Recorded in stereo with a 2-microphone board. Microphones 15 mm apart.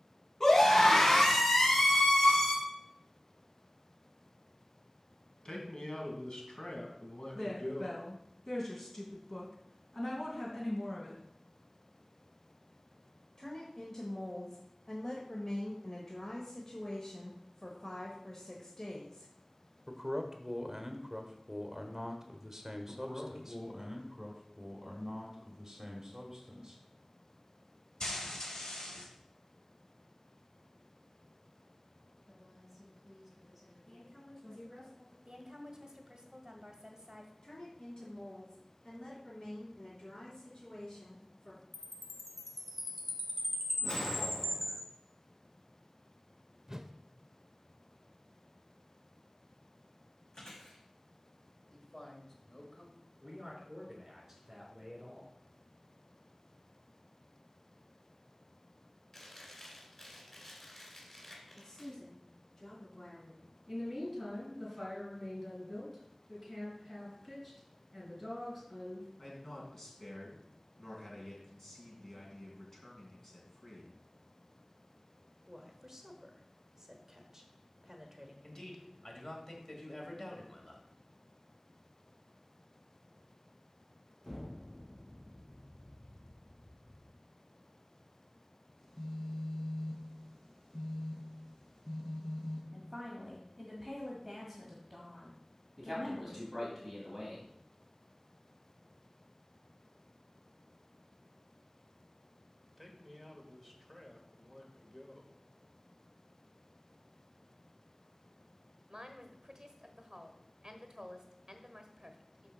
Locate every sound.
0.4 s a scream: 25° left (ahead or behind), 4.5 m; by 2.6 s 55° left (ahead or behind), 3.5 m
5.5 s a man speaking: 70° left (ahead or behind), 2 m
7.3 s a woman speaking: 35° left (ahead or behind), 3.5 m
13.4 s a woman speaking: 40° left (ahead or behind), 1.3 m
19.9 s a man speaking: 30° right (ahead or behind), 1.0 m
22.9 s a man speaking: 15° right (ahead or behind), 1.4 m
28.0 s frying: 55° left (ahead or behind), 2 m
32.3 s a woman speaking: 15° right (ahead or behind), 5 m
33.9 s a woman speaking: 40° left (ahead or behind), 4 m
35.2 s a woman speaking: 35° right (ahead or behind), 1.4 m
37.4 s a woman speaking: 70° left (ahead or behind), 3.5 m
41.7 s a chime: 10° right (ahead or behind), 1.1 m
43.8 s a whoosh: 50° left (ahead or behind), 2.5 m
46.7 s a whoosh: 20° right (ahead or behind), 0.5 m
50.3 s chewing: 50° left (ahead or behind), 4.5 m
51.7 s a man speaking: 25° left (ahead or behind), 1.6 m
53.2 s a man speaking: 5° right (ahead or behind), 4 m
59.1 s chewing: 15° left (ahead or behind), 2 m
61.5 s a woman speaking: 40° left (ahead or behind), 4.5 m
63.7 s a woman speaking: 20° left (ahead or behind), 5 m
69.2 s a man speaking: 30° left (ahead or behind), 3.5 m
75.5 s a woman speaking: 20° right (ahead or behind), 1.4 m
78.4 s a man speaking: 35° left (ahead or behind), 2 m
84.2 s an explosion: 35° left (ahead or behind), 3.5 m
88.8 s a phone buzzing: 35° left (ahead or behind), 4 m
92.7 s a woman speaking: 5° right (ahead or behind), 1.6 m
95.8 s a man speaking: 20° left (ahead or behind), 3 m
102.8 s a man speaking: 15° left (ahead or behind), 1.6 m
108.9 s a woman speaking: 35° right (ahead or behind), 1.1 m